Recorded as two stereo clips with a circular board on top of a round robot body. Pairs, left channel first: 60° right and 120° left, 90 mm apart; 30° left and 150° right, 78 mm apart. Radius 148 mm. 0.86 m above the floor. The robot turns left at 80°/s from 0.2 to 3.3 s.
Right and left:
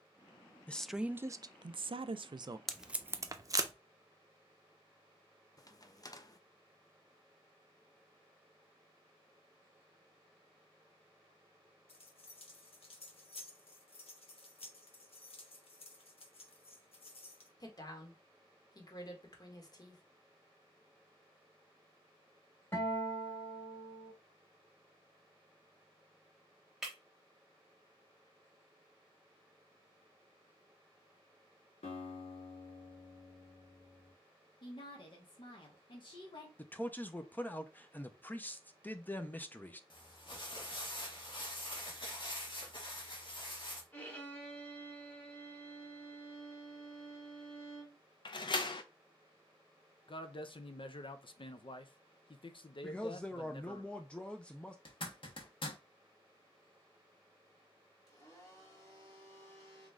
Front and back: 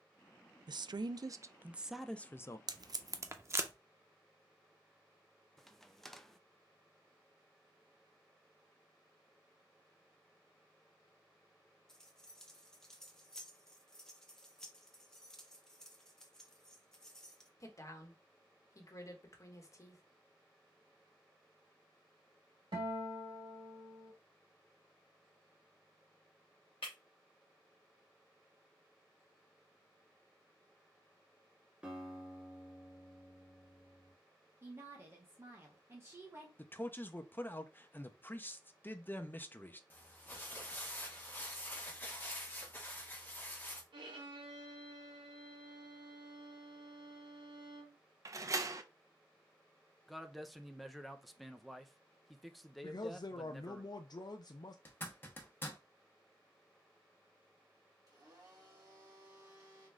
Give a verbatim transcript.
The strangest and saddest result. Get down, he gritted between his teeth. He nodded and smiled, and she went... The torches were put out, and the priests did their mysteries. God of Destiny measured out the span of life. He fixed the day because of death, there are never... no more drugs, must...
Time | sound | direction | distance
0.7 | a woman speaking | 135° right | 0.5 m
2.7 | tape being pulled | 145° right | 0.7 m
5.6 | a crack | 55° right | 0.8 m
11.9 | keys jangling | 55° right | 1.2 m
17.6 | a woman speaking | 15° right | 1.5 m
22.7 | a guitar | 130° right | 2.5 m
26.8 | breaking glass | 35° left | 0.7 m
31.8 | a guitar | 70° right | 1.2 m
34.6 | a woman speaking | 90° right | 1.2 m
36.6 | a man speaking | 10° right | 0.8 m
39.9 | crumpling | 35° right | 1.6 m
43.9 | a violin | 130° right | 0.8 m
48.2 | a door slam | 100° right | 0.5 m
50.1 | a man speaking | 60° right | 0.7 m
52.8 | a man speaking | 15° left | 0.6 m
54.9 | a zipper | 35° right | 1.3 m
58.1 | a blender | 120° right | 2.5 m